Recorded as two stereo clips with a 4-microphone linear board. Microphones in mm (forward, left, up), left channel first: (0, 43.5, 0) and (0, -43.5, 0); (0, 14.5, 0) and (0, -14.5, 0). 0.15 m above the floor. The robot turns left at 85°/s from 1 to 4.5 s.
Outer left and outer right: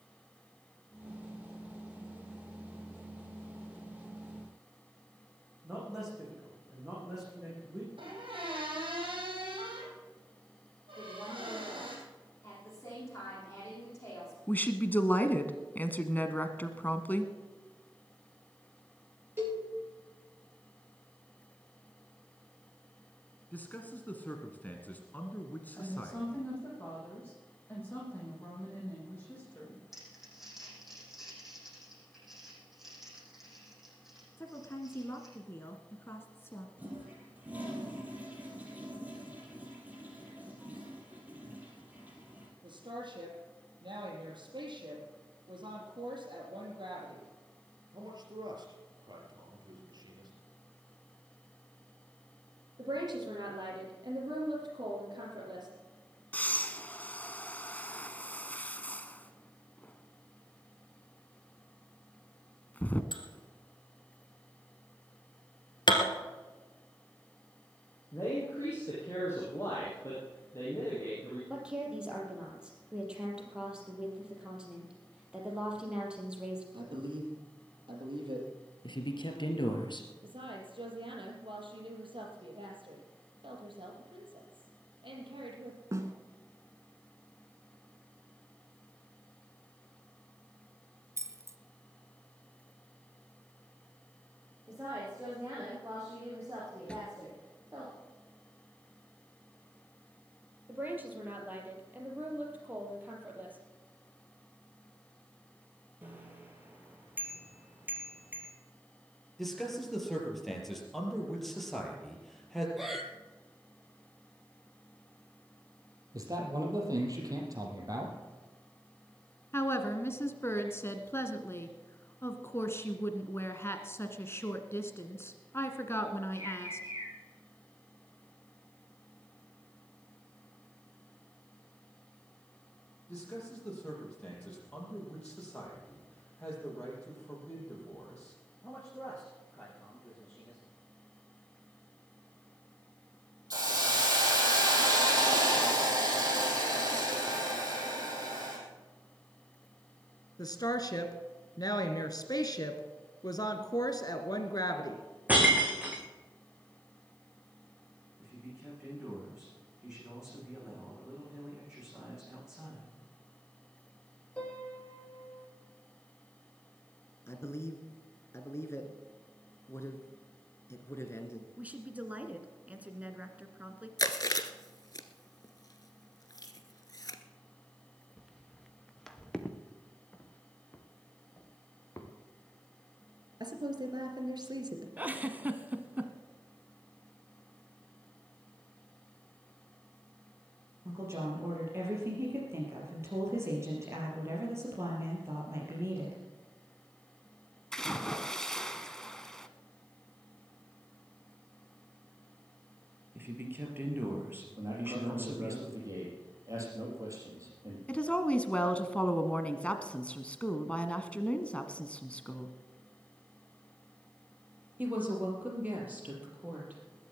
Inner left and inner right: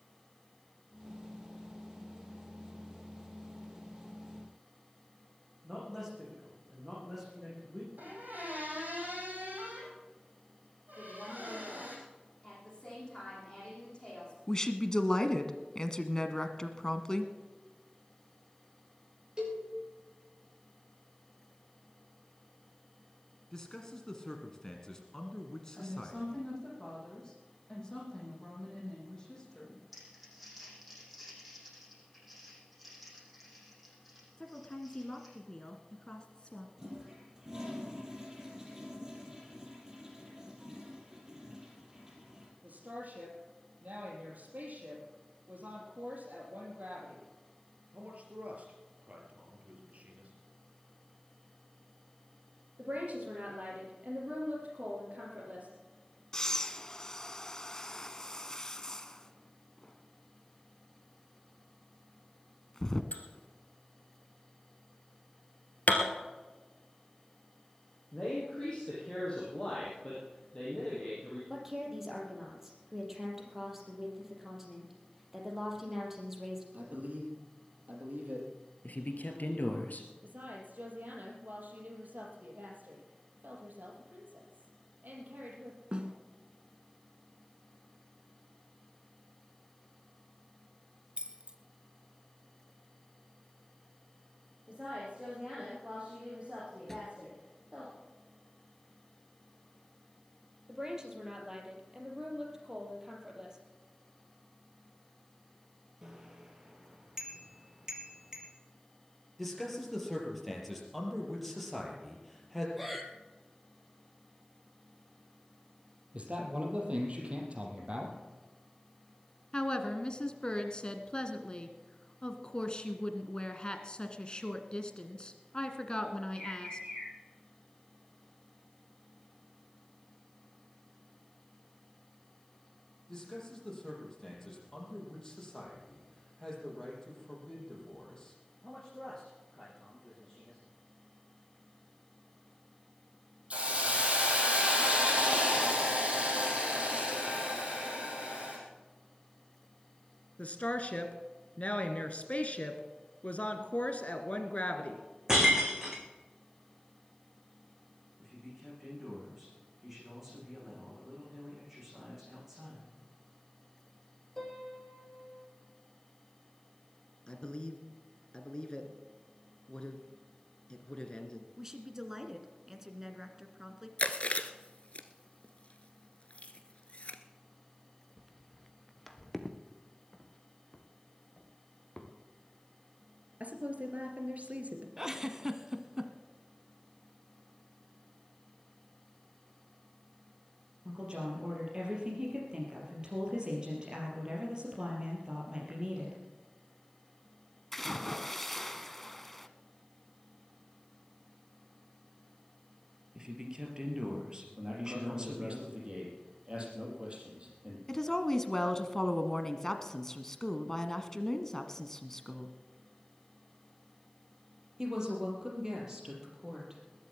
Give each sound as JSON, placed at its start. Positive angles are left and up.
{"t": 5.6, "sound": "a man speaking", "side_deg": -5, "distance_m": 10.0}
{"t": 8.0, "sound": "a squeak", "side_deg": -75, "distance_m": 4.5}
{"t": 11.0, "sound": "a woman speaking", "side_deg": 25, "distance_m": 8.0}
{"t": 14.5, "sound": "a woman speaking", "side_deg": 20, "distance_m": 1.1}
{"t": 19.4, "sound": "a cowbell", "side_deg": -25, "distance_m": 5.5}
{"t": 23.5, "sound": "a man speaking", "side_deg": 20, "distance_m": 1.4}
{"t": 25.8, "sound": "a woman speaking", "side_deg": 20, "distance_m": 8.0}
{"t": 29.9, "sound": "crumpling", "side_deg": -5, "distance_m": 7.0}
{"t": 34.4, "sound": "a woman speaking", "side_deg": 30, "distance_m": 1.4}
{"t": 36.8, "sound": "a toilet flushing", "side_deg": -20, "distance_m": 3.5}
{"t": 42.6, "sound": "a woman speaking", "side_deg": -65, "distance_m": 4.0}
{"t": 47.9, "sound": "a man speaking", "side_deg": -55, "distance_m": 3.5}
{"t": 52.8, "sound": "a woman speaking", "side_deg": -50, "distance_m": 4.0}
{"t": 56.3, "sound": "breathing", "side_deg": 20, "distance_m": 0.8}
{"t": 63.1, "sound": "dishes clattering", "side_deg": 60, "distance_m": 2.0}
{"t": 68.1, "sound": "a man speaking", "side_deg": 30, "distance_m": 4.5}
{"t": 71.5, "sound": "a woman speaking", "side_deg": -10, "distance_m": 4.0}
{"t": 76.7, "sound": "a man speaking", "side_deg": -65, "distance_m": 4.5}
{"t": 78.8, "sound": "a man speaking", "side_deg": 65, "distance_m": 2.5}
{"t": 80.2, "sound": "a woman speaking", "side_deg": -75, "distance_m": 4.0}
{"t": 85.9, "sound": "a snare drum", "side_deg": -35, "distance_m": 1.3}
{"t": 91.2, "sound": "keys jangling", "side_deg": -35, "distance_m": 1.1}
{"t": 94.7, "sound": "a woman speaking", "side_deg": -25, "distance_m": 5.5}
{"t": 96.9, "sound": "a drawer", "side_deg": 10, "distance_m": 1.7}
{"t": 100.7, "sound": "a woman speaking", "side_deg": -20, "distance_m": 3.5}
{"t": 106.0, "sound": "a bicycle bell", "side_deg": -20, "distance_m": 2.5}
{"t": 109.4, "sound": "a man speaking", "side_deg": 5, "distance_m": 4.0}
{"t": 112.8, "sound": "breathing", "side_deg": 0, "distance_m": 1.5}
{"t": 116.1, "sound": "a man speaking", "side_deg": -45, "distance_m": 4.0}
{"t": 119.5, "sound": "a woman speaking", "side_deg": 30, "distance_m": 1.4}
{"t": 126.4, "sound": "a bird", "side_deg": -50, "distance_m": 4.5}
{"t": 133.1, "sound": "a man speaking", "side_deg": 15, "distance_m": 5.5}
{"t": 138.6, "sound": "a man speaking", "side_deg": 15, "distance_m": 5.5}
{"t": 143.5, "sound": "a hiss", "side_deg": -45, "distance_m": 4.0}
{"t": 150.4, "sound": "a woman speaking", "side_deg": 50, "distance_m": 1.6}
{"t": 155.3, "sound": "breaking glass", "side_deg": -15, "distance_m": 3.5}
{"t": 158.2, "sound": "a man speaking", "side_deg": -5, "distance_m": 10.0}
{"t": 164.4, "sound": "a piano", "side_deg": 15, "distance_m": 2.5}
{"t": 167.3, "sound": "a man speaking", "side_deg": 30, "distance_m": 1.9}
{"t": 171.6, "sound": "a woman speaking", "side_deg": -15, "distance_m": 1.5}
{"t": 174.0, "sound": "chewing", "side_deg": 45, "distance_m": 1.0}
{"t": 178.2, "sound": "footsteps", "side_deg": -10, "distance_m": 1.4}
{"t": 183.4, "sound": "a woman speaking", "side_deg": -55, "distance_m": 2.5}
{"t": 185.0, "sound": "a giggle", "side_deg": -20, "distance_m": 0.9}
{"t": 190.8, "sound": "a woman speaking", "side_deg": -30, "distance_m": 3.5}
{"t": 197.7, "sound": "a splash", "side_deg": 5, "distance_m": 0.8}
{"t": 203.2, "sound": "a man speaking", "side_deg": -25, "distance_m": 3.5}
{"t": 204.6, "sound": "a man speaking", "side_deg": -35, "distance_m": 5.5}
{"t": 207.9, "sound": "a woman speaking", "side_deg": 15, "distance_m": 1.1}
{"t": 214.8, "sound": "a woman speaking", "side_deg": -20, "distance_m": 4.5}